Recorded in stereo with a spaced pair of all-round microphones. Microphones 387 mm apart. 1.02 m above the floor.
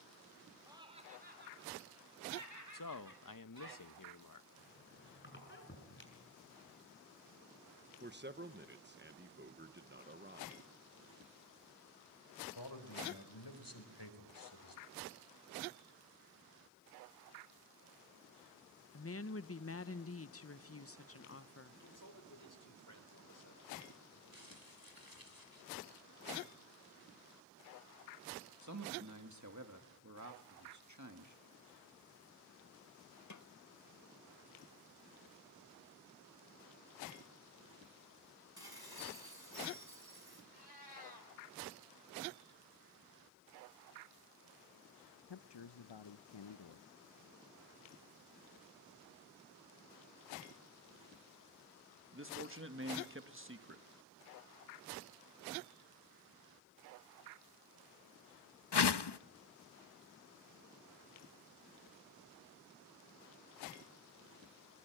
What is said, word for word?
So, I am missing, he remarked. For several minutes, Andy Foger did not arrive. All of the uh, notes and papers. A man would be mad indeed to refuse such an offer. He consulted with his two friends on the subject. Some of the names, however, were afterwards changed. Captures the body of Candy Gordon. This fortunate man kept a secret.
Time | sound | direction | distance
0.7 | laughter | 10° right (ahead or behind) | 4 m
2.7 | a man speaking | 50° left (ahead or behind) | 0.8 m
4.6 | a squeak | 30° left (ahead or behind) | 6 m
8.0 | a man speaking | 25° right (ahead or behind) | 1.1 m
12.5 | a man speaking | 80° left | 4 m
18.9 | a woman speaking | 35° left (ahead or behind) | 0.7 m
21.7 | a man speaking | 50° left (ahead or behind) | 4.5 m
24.3 | crumpling | 55° right (ahead or behind) | 3 m
28.6 | a man speaking | 45° right (ahead or behind) | 1.8 m
33.3 | a snare drum | 45° left (ahead or behind) | 0.7 m
38.6 | dishes clattering | 60° right (ahead or behind) | 5.5 m
40.5 | a cat meowing | 70° left (ahead or behind) | 3 m
45.3 | a man speaking | 80° left | 0.6 m
52.1 | a man speaking | 30° right (ahead or behind) | 1.4 m
58.7 | a whoosh | 75° left (ahead or behind) | 0.6 m